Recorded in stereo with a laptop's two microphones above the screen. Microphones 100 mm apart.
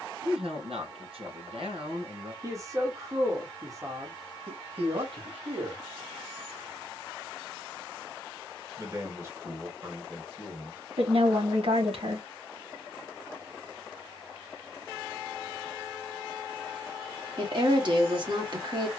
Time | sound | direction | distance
0.2 | a woman speaking | 70° right (ahead or behind) | 1.9 m
2.4 | a man speaking | 35° right (ahead or behind) | 1.3 m
4.5 | a man speaking | 65° right (ahead or behind) | 2 m
8.8 | a man speaking | 35° right (ahead or behind) | 1.8 m
11.0 | a woman speaking | 70° right (ahead or behind) | 1.6 m
17.4 | a woman speaking | 50° right (ahead or behind) | 1.7 m